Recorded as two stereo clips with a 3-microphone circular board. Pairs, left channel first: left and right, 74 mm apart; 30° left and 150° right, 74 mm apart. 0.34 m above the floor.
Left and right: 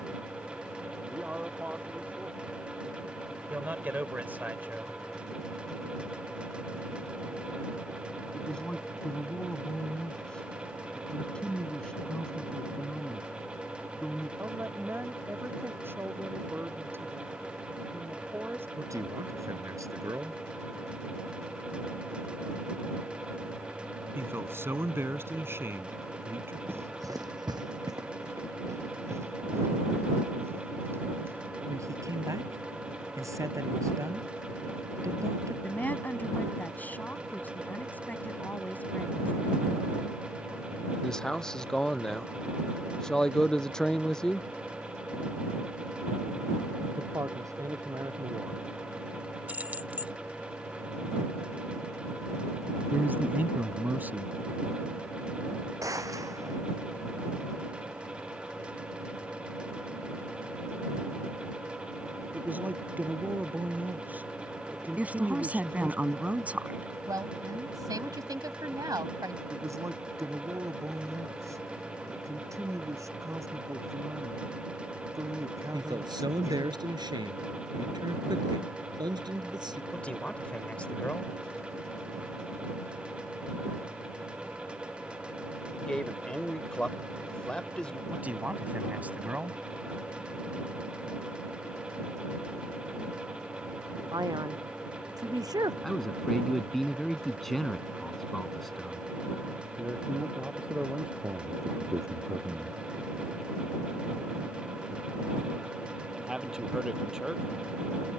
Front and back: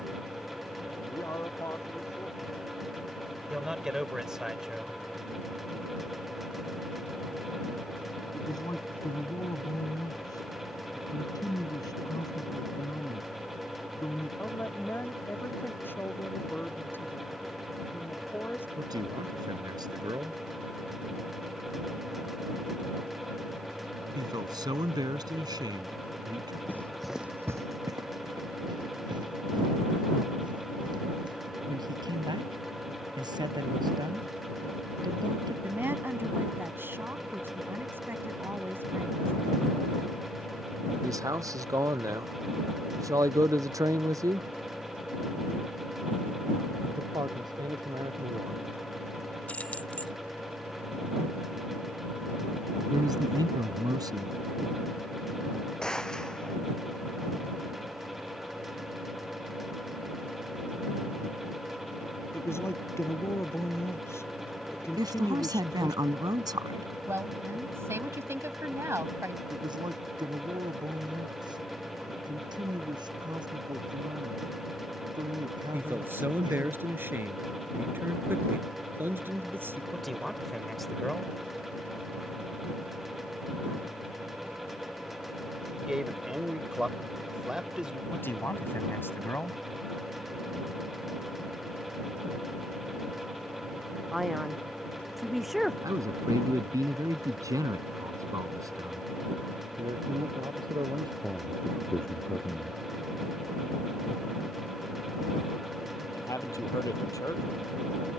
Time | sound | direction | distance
1.1 | a man speaking | 15° right | ?
3.5 | a man speaking | 80° right | ?
8.3 | a man speaking | 15° left | ?
14.4 | a woman speaking | 30° right | ?
18.8 | a man speaking | 130° right | ?
24.1 | a man speaking | 145° right | ?
26.7 | running footsteps | 30° right | ?
31.7 | a man speaking | 135° right | ?
35.6 | a woman speaking | 155° left | ?
41.0 | a man speaking | 170° left | ?
47.0 | a man speaking | 130° right | ?
49.5 | keys jangling | 30° right | ?
52.9 | a man speaking | 150° right | ?
55.8 | a gunshot | 50° right | ?
62.3 | a man speaking | 20° right | ?
65.0 | a woman speaking | 160° right | ?
67.1 | a woman speaking | 105° right | ?
69.5 | a man speaking | 135° right | ?
75.7 | a man speaking | 90° right | ?
79.9 | a man speaking | 115° left | ?
85.7 | a man speaking | 145° left | ?
88.1 | a man speaking | 25° right | ?
94.1 | a man speaking | 60° right | ?
95.8 | a man speaking | 175° left | ?
99.8 | a man speaking | 165° right | ?
101.2 | a man speaking | 50° right | ?
106.1 | a man speaking | 10° right | ?